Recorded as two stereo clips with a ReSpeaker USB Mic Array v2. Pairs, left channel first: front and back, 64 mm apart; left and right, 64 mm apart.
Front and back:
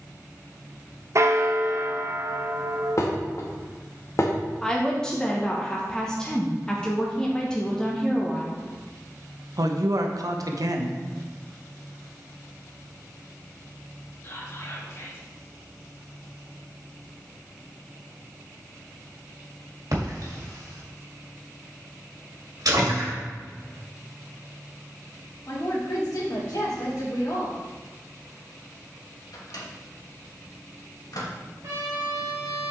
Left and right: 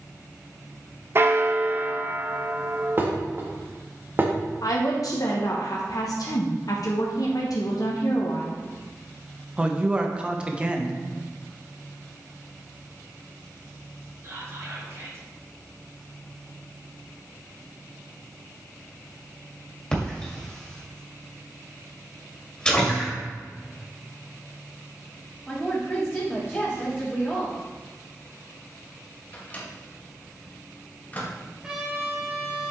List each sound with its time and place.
1.1 s a bell: 140° right, 0.6 m
3.0 s dishes clattering: 35° right, 1.2 m
4.6 s a woman speaking: 80° left, 1.0 m
9.6 s a man speaking: 165° right, 0.9 m
14.2 s whispering: 50° right, 1.7 m
19.9 s a splash: 165° left, 1.9 m
25.5 s a woman speaking: 15° left, 2.5 m
29.3 s a microwave: 25° left, 1.2 m
31.6 s a trumpet: 165° right, 2.5 m